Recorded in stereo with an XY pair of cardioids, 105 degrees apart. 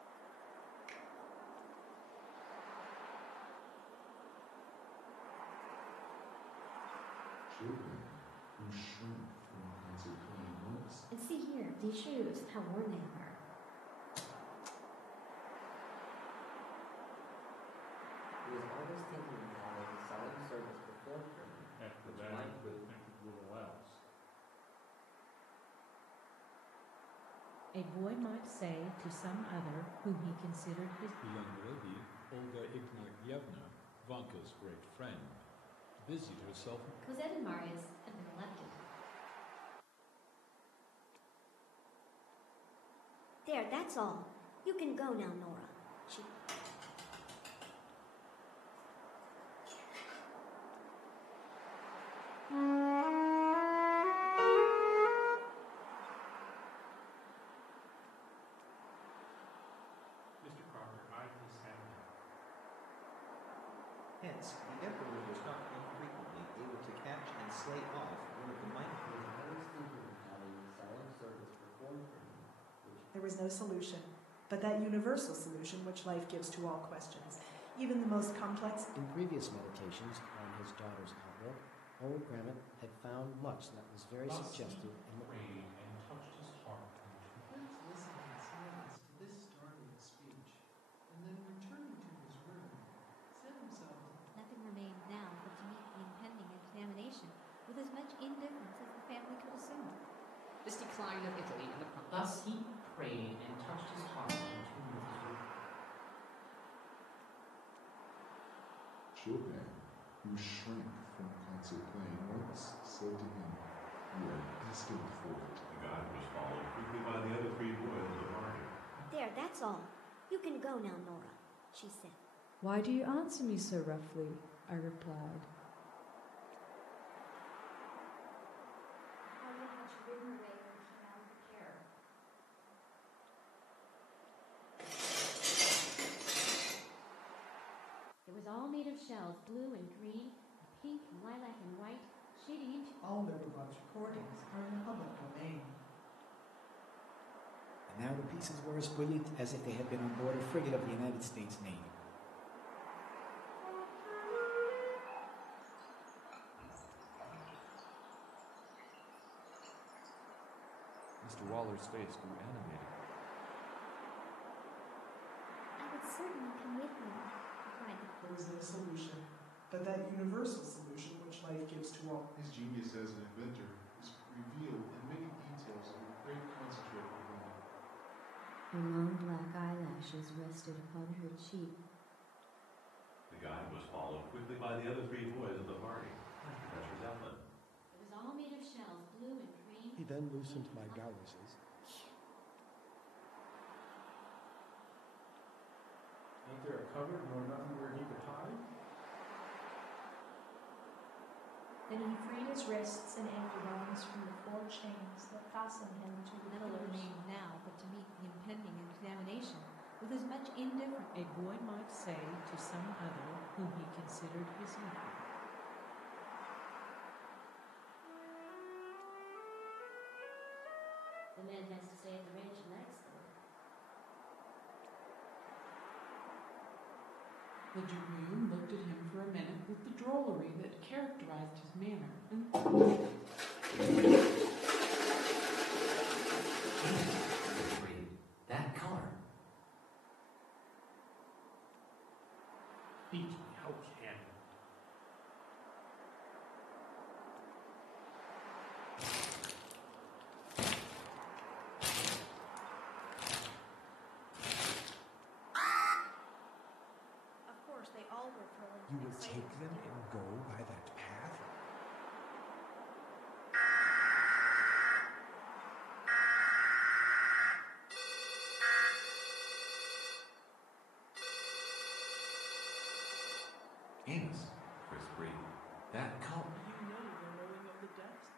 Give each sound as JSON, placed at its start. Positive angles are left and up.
{"t": 0.9, "sound": "a finger snap", "azimuth_deg": -65, "distance_m": 1.3}
{"t": 7.5, "sound": "a man speaking", "azimuth_deg": -40, "distance_m": 3.0}
{"t": 11.1, "sound": "a woman speaking", "azimuth_deg": -55, "distance_m": 1.5}
{"t": 14.2, "sound": "a squeak", "azimuth_deg": 65, "distance_m": 0.8}
{"t": 18.4, "sound": "a man speaking", "azimuth_deg": 25, "distance_m": 1.9}
{"t": 21.8, "sound": "a man speaking", "azimuth_deg": 35, "distance_m": 0.9}
{"t": 27.7, "sound": "a woman speaking", "azimuth_deg": -45, "distance_m": 0.5}
{"t": 31.2, "sound": "a man speaking", "azimuth_deg": 65, "distance_m": 0.9}
{"t": 37.0, "sound": "a woman speaking", "azimuth_deg": 20, "distance_m": 2.0}
{"t": 43.5, "sound": "a woman speaking", "azimuth_deg": 65, "distance_m": 0.8}
{"t": 46.3, "sound": "a crack", "azimuth_deg": 30, "distance_m": 3.0}
{"t": 52.5, "sound": "a flute", "azimuth_deg": 25, "distance_m": 0.7}
{"t": 54.4, "sound": "a piano", "azimuth_deg": -10, "distance_m": 3.0}
{"t": 60.4, "sound": "a man speaking", "azimuth_deg": -35, "distance_m": 2.5}
{"t": 64.2, "sound": "a man speaking", "azimuth_deg": -55, "distance_m": 1.5}
{"t": 69.0, "sound": "a man speaking", "azimuth_deg": 30, "distance_m": 3.0}
{"t": 73.1, "sound": "a woman speaking", "azimuth_deg": -45, "distance_m": 1.1}
{"t": 79.0, "sound": "a man speaking", "azimuth_deg": 55, "distance_m": 0.7}
{"t": 84.3, "sound": "a man speaking", "azimuth_deg": -45, "distance_m": 3.0}
{"t": 87.5, "sound": "a woman speaking", "azimuth_deg": -10, "distance_m": 2.5}
{"t": 94.3, "sound": "a woman speaking", "azimuth_deg": -40, "distance_m": 0.7}
{"t": 100.7, "sound": "a man speaking", "azimuth_deg": -30, "distance_m": 1.1}
{"t": 102.1, "sound": "a man speaking", "azimuth_deg": 45, "distance_m": 3.5}
{"t": 104.3, "sound": "a guitar", "azimuth_deg": -35, "distance_m": 0.8}
{"t": 109.2, "sound": "a man speaking", "azimuth_deg": 60, "distance_m": 1.4}
{"t": 115.7, "sound": "a man speaking", "azimuth_deg": -45, "distance_m": 2.5}
{"t": 119.1, "sound": "a woman speaking", "azimuth_deg": -40, "distance_m": 0.7}
{"t": 122.6, "sound": "a woman speaking", "azimuth_deg": 45, "distance_m": 0.6}
{"t": 129.4, "sound": "a woman speaking", "azimuth_deg": 40, "distance_m": 4.0}
{"t": 134.8, "sound": "dishes clattering", "azimuth_deg": -10, "distance_m": 2.0}
{"t": 138.3, "sound": "a woman speaking", "azimuth_deg": 55, "distance_m": 0.6}
{"t": 143.0, "sound": "a woman speaking", "azimuth_deg": 60, "distance_m": 1.7}
{"t": 147.9, "sound": "a man speaking", "azimuth_deg": 10, "distance_m": 1.0}
{"t": 153.6, "sound": "a flute", "azimuth_deg": -35, "distance_m": 2.0}
{"t": 155.1, "sound": "a running tap", "azimuth_deg": 15, "distance_m": 2.0}
{"t": 161.2, "sound": "a man speaking", "azimuth_deg": -45, "distance_m": 0.7}
{"t": 165.8, "sound": "a woman speaking", "azimuth_deg": 30, "distance_m": 1.0}
{"t": 168.2, "sound": "a woman speaking", "azimuth_deg": -55, "distance_m": 2.0}
{"t": 172.4, "sound": "a man speaking", "azimuth_deg": -55, "distance_m": 1.8}
{"t": 178.7, "sound": "a woman speaking", "azimuth_deg": -40, "distance_m": 0.7}
{"t": 183.3, "sound": "a man speaking", "azimuth_deg": 30, "distance_m": 3.5}
{"t": 187.9, "sound": "a woman speaking", "azimuth_deg": -45, "distance_m": 3.0}
{"t": 190.0, "sound": "a man speaking", "azimuth_deg": -15, "distance_m": 0.5}
{"t": 191.8, "sound": "whispering", "azimuth_deg": -30, "distance_m": 0.8}
{"t": 196.5, "sound": "a man speaking", "azimuth_deg": -30, "distance_m": 1.7}
{"t": 201.9, "sound": "a woman speaking", "azimuth_deg": -60, "distance_m": 1.6}
{"t": 206.5, "sound": "a woman speaking", "azimuth_deg": -20, "distance_m": 1.2}
{"t": 211.2, "sound": "a woman speaking", "azimuth_deg": 15, "distance_m": 0.7}
{"t": 218.0, "sound": "a flute", "azimuth_deg": 55, "distance_m": 0.9}
{"t": 221.4, "sound": "a woman speaking", "azimuth_deg": -45, "distance_m": 1.5}
{"t": 227.7, "sound": "a woman speaking", "azimuth_deg": -50, "distance_m": 1.6}
{"t": 232.5, "sound": "a toilet flushing", "azimuth_deg": 20, "distance_m": 0.7}
{"t": 236.8, "sound": "a man speaking", "azimuth_deg": -35, "distance_m": 3.0}
{"t": 243.1, "sound": "a man speaking", "azimuth_deg": -55, "distance_m": 1.6}
{"t": 249.0, "sound": "crumpling", "azimuth_deg": 55, "distance_m": 0.7}
{"t": 255.6, "sound": "an alarm", "azimuth_deg": -25, "distance_m": 1.0}
{"t": 257.5, "sound": "a woman speaking", "azimuth_deg": -20, "distance_m": 1.0}
{"t": 258.9, "sound": "a man speaking", "azimuth_deg": 35, "distance_m": 0.6}
{"t": 263.5, "sound": "an alarm", "azimuth_deg": 0, "distance_m": 2.5}
{"t": 267.9, "sound": "a ringtone", "azimuth_deg": 5, "distance_m": 3.0}
{"t": 274.1, "sound": "a man speaking", "azimuth_deg": 45, "distance_m": 1.5}
{"t": 276.5, "sound": "a woman speaking", "azimuth_deg": -65, "distance_m": 1.1}